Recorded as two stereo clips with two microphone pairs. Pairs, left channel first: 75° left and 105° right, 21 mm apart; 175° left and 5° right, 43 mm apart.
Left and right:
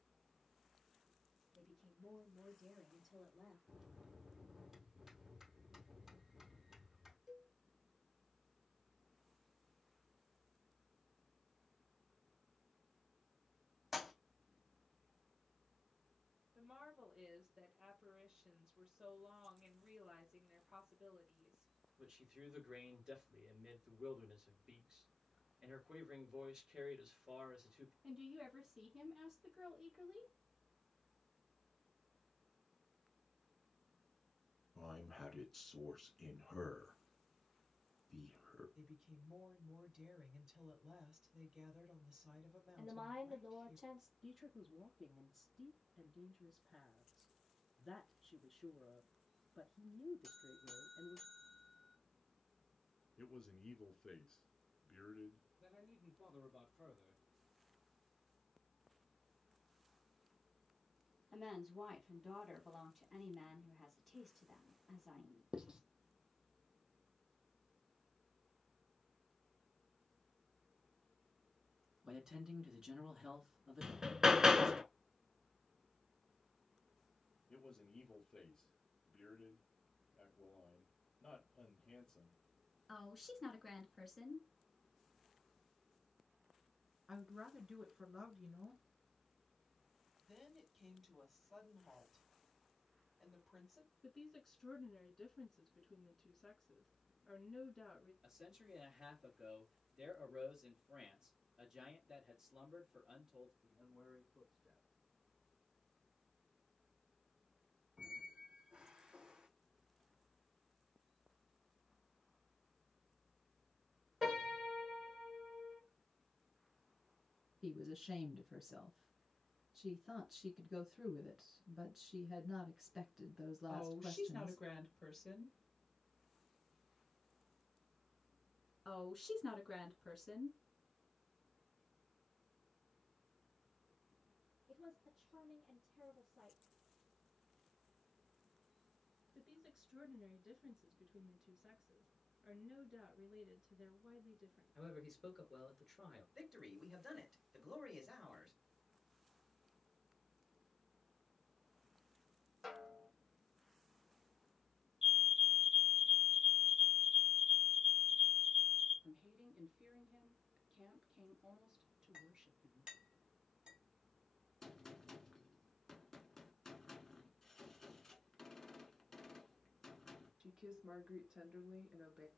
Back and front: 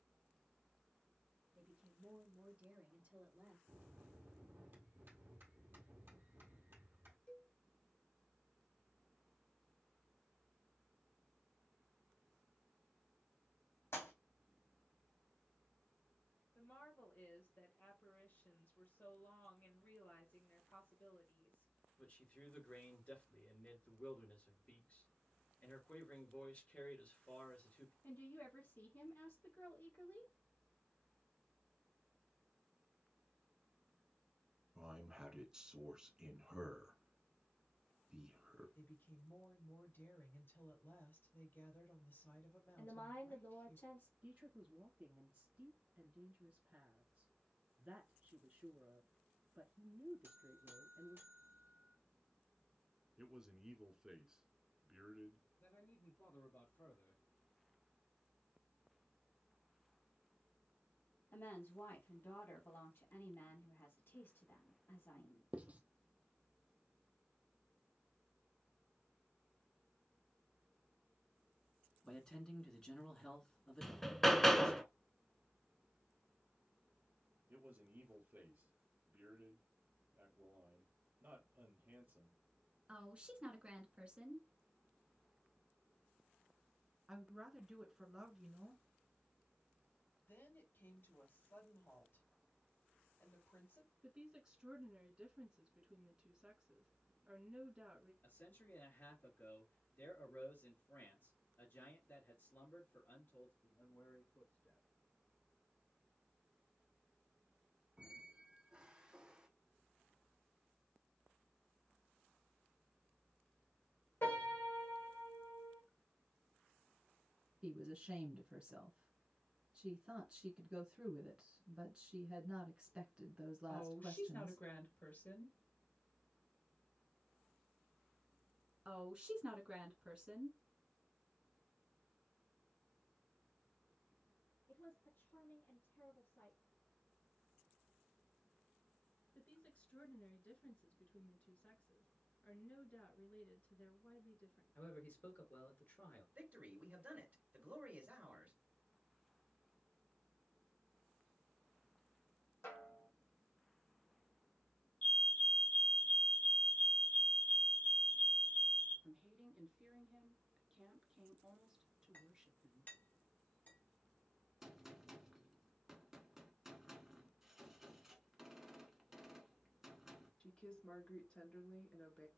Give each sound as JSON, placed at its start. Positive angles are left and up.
{"t": 1.6, "sound": "a woman speaking", "azimuth_deg": -15, "distance_m": 1.8}
{"t": 3.7, "sound": "a bell", "azimuth_deg": -40, "distance_m": 1.9}
{"t": 7.3, "sound": "a cowbell", "azimuth_deg": -145, "distance_m": 1.0}
{"t": 13.9, "sound": "a pop", "azimuth_deg": 175, "distance_m": 1.9}
{"t": 16.6, "sound": "a woman speaking", "azimuth_deg": -150, "distance_m": 2.5}
{"t": 22.0, "sound": "a man speaking", "azimuth_deg": -145, "distance_m": 2.5}
{"t": 28.0, "sound": "a woman speaking", "azimuth_deg": -165, "distance_m": 2.5}
{"t": 34.8, "sound": "a man speaking", "azimuth_deg": 10, "distance_m": 1.3}
{"t": 38.8, "sound": "a woman speaking", "azimuth_deg": -165, "distance_m": 4.0}
{"t": 42.8, "sound": "a woman speaking", "azimuth_deg": -170, "distance_m": 2.5}
{"t": 44.2, "sound": "a woman speaking", "azimuth_deg": -40, "distance_m": 1.6}
{"t": 50.2, "sound": "a buzzer", "azimuth_deg": -5, "distance_m": 2.0}
{"t": 53.2, "sound": "a man speaking", "azimuth_deg": 60, "distance_m": 1.3}
{"t": 55.6, "sound": "a man speaking", "azimuth_deg": 180, "distance_m": 2.5}
{"t": 61.3, "sound": "a woman speaking", "azimuth_deg": 160, "distance_m": 3.5}
{"t": 65.5, "sound": "writing", "azimuth_deg": -65, "distance_m": 0.9}
{"t": 72.0, "sound": "a man speaking", "azimuth_deg": -125, "distance_m": 1.9}
{"t": 73.8, "sound": "hammering", "azimuth_deg": -105, "distance_m": 0.7}
{"t": 77.5, "sound": "a man speaking", "azimuth_deg": 20, "distance_m": 1.8}
{"t": 82.9, "sound": "a woman speaking", "azimuth_deg": -15, "distance_m": 1.8}
{"t": 87.1, "sound": "a woman speaking", "azimuth_deg": -80, "distance_m": 1.4}
{"t": 90.2, "sound": "a woman speaking", "azimuth_deg": 165, "distance_m": 3.5}
{"t": 94.0, "sound": "a woman speaking", "azimuth_deg": 5, "distance_m": 1.1}
{"t": 98.2, "sound": "a man speaking", "azimuth_deg": -170, "distance_m": 3.5}
{"t": 103.6, "sound": "a man speaking", "azimuth_deg": 180, "distance_m": 2.5}
{"t": 108.0, "sound": "a squeak", "azimuth_deg": -75, "distance_m": 0.7}
{"t": 114.2, "sound": "a piano", "azimuth_deg": -170, "distance_m": 3.5}
{"t": 117.6, "sound": "a woman speaking", "azimuth_deg": -50, "distance_m": 1.2}
{"t": 123.7, "sound": "a woman speaking", "azimuth_deg": 155, "distance_m": 2.5}
{"t": 128.8, "sound": "a woman speaking", "azimuth_deg": 0, "distance_m": 1.2}
{"t": 134.7, "sound": "a woman speaking", "azimuth_deg": -170, "distance_m": 3.0}
{"t": 139.3, "sound": "a woman speaking", "azimuth_deg": -155, "distance_m": 1.8}
{"t": 144.8, "sound": "a man speaking", "azimuth_deg": 160, "distance_m": 2.0}
{"t": 146.3, "sound": "a man speaking", "azimuth_deg": -40, "distance_m": 2.5}
{"t": 152.6, "sound": "a snare drum", "azimuth_deg": 170, "distance_m": 2.5}
{"t": 155.0, "sound": "a fire alarm", "azimuth_deg": -145, "distance_m": 3.0}
{"t": 159.0, "sound": "a woman speaking", "azimuth_deg": -80, "distance_m": 1.6}
{"t": 162.1, "sound": "a clink", "azimuth_deg": -145, "distance_m": 2.0}
{"t": 164.6, "sound": "a gunshot", "azimuth_deg": 50, "distance_m": 1.3}
{"t": 170.4, "sound": "a woman speaking", "azimuth_deg": -130, "distance_m": 2.0}